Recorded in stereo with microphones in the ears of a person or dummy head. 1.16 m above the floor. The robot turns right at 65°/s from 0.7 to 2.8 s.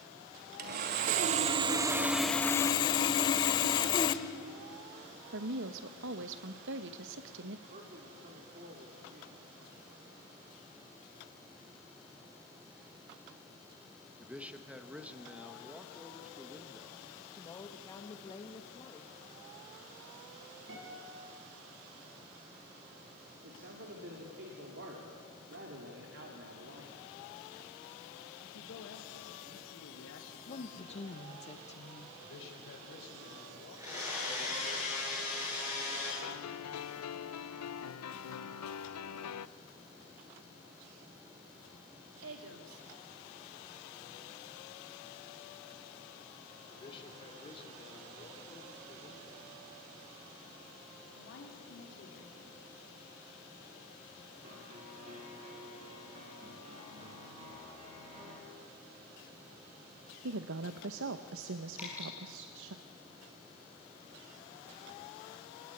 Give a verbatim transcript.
Her meals were always from thirty to sixty minutes. The bishop had risen now and walked over to the window. Tomorrow the town was laying with light. It sounded a bit of a big bark rather than an outline of light. You go out. One of the gentlemen said to me, the bishop had risen now and walked. She had gone up herself as soon as her thought was shut.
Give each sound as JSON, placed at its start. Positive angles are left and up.
{"t": 0.6, "sound": "sawing", "azimuth_deg": -105, "distance_m": 1.1}
{"t": 5.3, "sound": "a woman speaking", "side_deg": -70, "distance_m": 1.2}
{"t": 7.7, "sound": "a man speaking", "side_deg": -45, "distance_m": 3.0}
{"t": 14.2, "sound": "a man speaking", "side_deg": -10, "distance_m": 1.7}
{"t": 17.3, "sound": "a woman speaking", "side_deg": 20, "distance_m": 1.1}
{"t": 20.7, "sound": "a guitar", "side_deg": -70, "distance_m": 8.0}
{"t": 23.4, "sound": "a man speaking", "side_deg": -65, "distance_m": 3.0}
{"t": 28.4, "sound": "a man speaking", "side_deg": 70, "distance_m": 2.0}
{"t": 30.5, "sound": "a woman speaking", "side_deg": 30, "distance_m": 1.0}
{"t": 32.2, "sound": "a man speaking", "side_deg": 70, "distance_m": 5.5}
{"t": 33.7, "sound": "a blender", "side_deg": -20, "distance_m": 8.5}
{"t": 36.2, "sound": "a piano", "side_deg": 80, "distance_m": 0.7}
{"t": 42.2, "sound": "a woman speaking", "side_deg": -80, "distance_m": 2.5}
{"t": 46.7, "sound": "a man speaking", "side_deg": 25, "distance_m": 3.0}
{"t": 51.2, "sound": "a woman speaking", "side_deg": 65, "distance_m": 2.5}
{"t": 54.4, "sound": "a piano", "side_deg": -45, "distance_m": 6.0}
{"t": 60.2, "sound": "a woman speaking", "side_deg": -70, "distance_m": 0.8}
{"t": 61.8, "sound": "dripping", "side_deg": -10, "distance_m": 8.5}